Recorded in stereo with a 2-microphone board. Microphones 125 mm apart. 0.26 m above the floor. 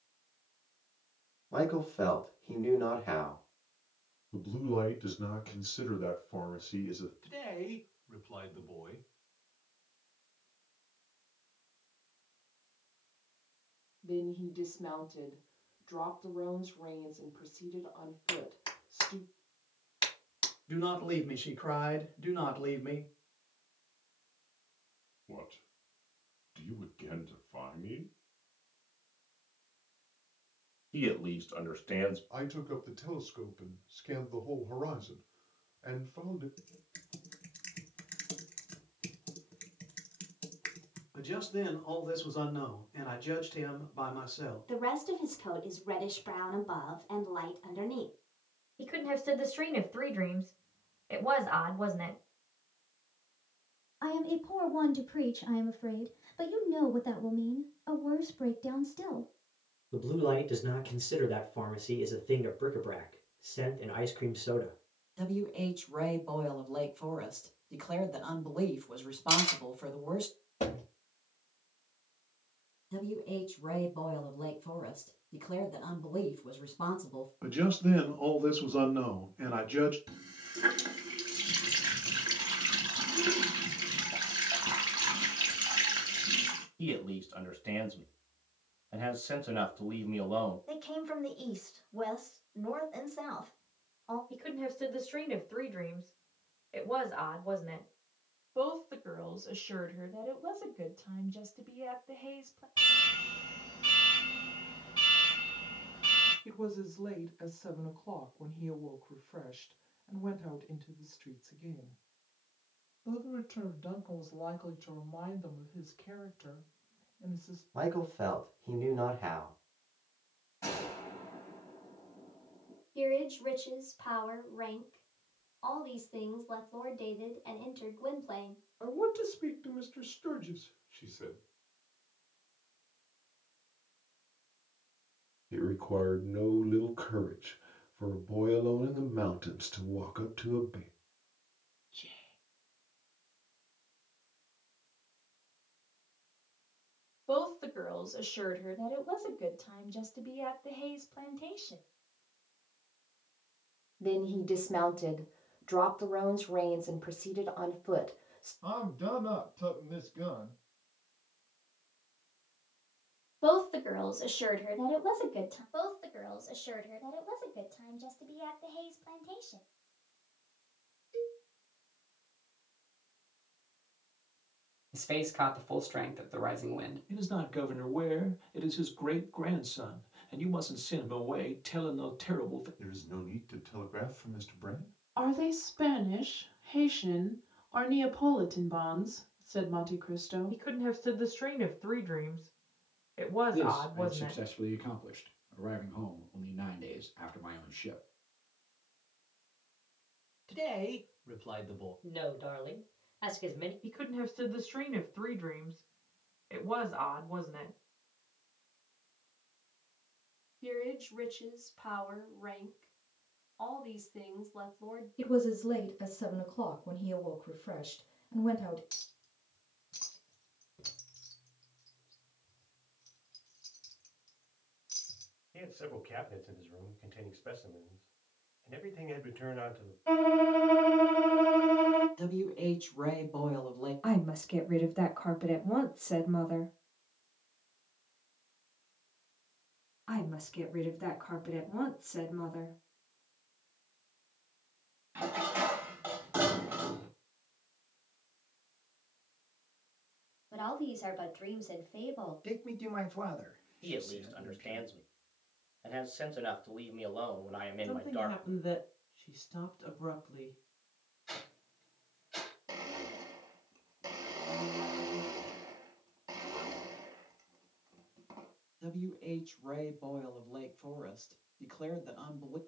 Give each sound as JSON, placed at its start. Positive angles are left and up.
{"t": 1.5, "sound": "a man speaking", "side_deg": 25, "distance_m": 1.7}
{"t": 4.3, "sound": "a man speaking", "side_deg": 50, "distance_m": 2.0}
{"t": 7.2, "sound": "a man speaking", "side_deg": 20, "distance_m": 1.1}
{"t": 14.0, "sound": "a woman speaking", "side_deg": 40, "distance_m": 2.0}
{"t": 18.3, "sound": "a clap", "side_deg": 45, "distance_m": 1.1}
{"t": 20.7, "sound": "a man speaking", "side_deg": 20, "distance_m": 1.4}
{"t": 25.3, "sound": "a man speaking", "side_deg": 50, "distance_m": 2.0}
{"t": 30.9, "sound": "a man speaking", "side_deg": 20, "distance_m": 0.9}
{"t": 32.3, "sound": "a man speaking", "side_deg": -30, "distance_m": 1.2}
{"t": 36.6, "sound": "typing on a keyboard", "side_deg": 10, "distance_m": 0.5}
{"t": 41.1, "sound": "a man speaking", "side_deg": 40, "distance_m": 2.0}
{"t": 44.7, "sound": "a woman speaking", "side_deg": 45, "distance_m": 2.0}
{"t": 48.8, "sound": "a woman speaking", "side_deg": -20, "distance_m": 1.3}
{"t": 54.0, "sound": "a woman speaking", "side_deg": 30, "distance_m": 1.2}
{"t": 59.9, "sound": "a man speaking", "side_deg": 45, "distance_m": 2.0}
{"t": 65.2, "sound": "a woman speaking", "side_deg": -5, "distance_m": 1.2}
{"t": 69.3, "sound": "a camera shutter", "side_deg": 50, "distance_m": 2.0}
{"t": 70.6, "sound": "a thud", "side_deg": 75, "distance_m": 1.5}
{"t": 72.9, "sound": "a woman speaking", "side_deg": 50, "distance_m": 2.0}
{"t": 77.4, "sound": "a man speaking", "side_deg": -15, "distance_m": 1.0}
{"t": 80.1, "sound": "a running tap", "side_deg": -35, "distance_m": 0.9}
{"t": 86.8, "sound": "a man speaking", "side_deg": -20, "distance_m": 1.5}
{"t": 90.7, "sound": "a woman speaking", "side_deg": -5, "distance_m": 1.0}
{"t": 94.3, "sound": "a woman speaking", "side_deg": 5, "distance_m": 1.3}
{"t": 98.5, "sound": "a woman speaking", "side_deg": -20, "distance_m": 1.0}
{"t": 102.8, "sound": "an alarm", "side_deg": 40, "distance_m": 2.5}
{"t": 106.5, "sound": "a woman speaking", "side_deg": 0, "distance_m": 1.3}
{"t": 113.0, "sound": "a woman speaking", "side_deg": 25, "distance_m": 1.0}
{"t": 117.7, "sound": "a man speaking", "side_deg": -25, "distance_m": 1.5}
{"t": 120.6, "sound": "a gunshot", "side_deg": 25, "distance_m": 1.8}
{"t": 123.0, "sound": "a woman speaking", "side_deg": 45, "distance_m": 2.0}
{"t": 128.8, "sound": "a man speaking", "side_deg": 15, "distance_m": 1.5}
{"t": 135.5, "sound": "a man speaking", "side_deg": -20, "distance_m": 1.2}
{"t": 141.9, "sound": "whispering", "side_deg": 10, "distance_m": 1.3}
{"t": 147.3, "sound": "a woman speaking", "side_deg": 30, "distance_m": 1.0}
{"t": 154.0, "sound": "a woman speaking", "side_deg": 10, "distance_m": 1.4}
{"t": 158.6, "sound": "a man speaking", "side_deg": -25, "distance_m": 1.7}
{"t": 163.4, "sound": "a woman speaking", "side_deg": 50, "distance_m": 1.4}
{"t": 165.7, "sound": "a woman speaking", "side_deg": 30, "distance_m": 1.4}
{"t": 171.1, "sound": "a cowbell", "side_deg": 30, "distance_m": 2.0}
{"t": 174.9, "sound": "a man speaking", "side_deg": -25, "distance_m": 1.5}
{"t": 177.1, "sound": "a man speaking", "side_deg": 0, "distance_m": 1.2}
{"t": 182.8, "sound": "a man speaking", "side_deg": 25, "distance_m": 1.1}
{"t": 185.2, "sound": "a woman speaking", "side_deg": -30, "distance_m": 1.0}
{"t": 190.5, "sound": "a woman speaking", "side_deg": 25, "distance_m": 1.3}
{"t": 193.5, "sound": "a man speaking", "side_deg": 35, "distance_m": 1.7}
{"t": 200.5, "sound": "a man speaking", "side_deg": 0, "distance_m": 1.1}
{"t": 202.0, "sound": "a woman speaking", "side_deg": 45, "distance_m": 1.9}
{"t": 203.8, "sound": "a woman speaking", "side_deg": -10, "distance_m": 1.5}
{"t": 210.6, "sound": "a woman speaking", "side_deg": 5, "distance_m": 1.4}
{"t": 215.2, "sound": "a woman speaking", "side_deg": 50, "distance_m": 2.5}
{"t": 218.9, "sound": "a clink", "side_deg": 35, "distance_m": 1.1}
{"t": 225.5, "sound": "a man speaking", "side_deg": -15, "distance_m": 1.1}
{"t": 230.1, "sound": "a violin", "side_deg": 20, "distance_m": 0.5}
{"t": 232.2, "sound": "a woman speaking", "side_deg": 15, "distance_m": 1.5}
{"t": 234.0, "sound": "a woman speaking", "side_deg": 5, "distance_m": 0.9}
{"t": 240.1, "sound": "a woman speaking", "side_deg": 0, "distance_m": 1.4}
{"t": 245.2, "sound": "dishes clattering", "side_deg": -15, "distance_m": 0.6}
{"t": 250.5, "sound": "a woman speaking", "side_deg": 25, "distance_m": 1.2}
{"t": 252.4, "sound": "a man speaking", "side_deg": 10, "distance_m": 1.2}
{"t": 253.8, "sound": "a man speaking", "side_deg": -10, "distance_m": 1.0}
{"t": 257.8, "sound": "a woman speaking", "side_deg": 50, "distance_m": 2.0}
{"t": 261.3, "sound": "a whoosh", "side_deg": 0, "distance_m": 0.7}
{"t": 262.7, "sound": "a blender", "side_deg": -30, "distance_m": 0.7}
{"t": 268.8, "sound": "a woman speaking", "side_deg": 5, "distance_m": 1.0}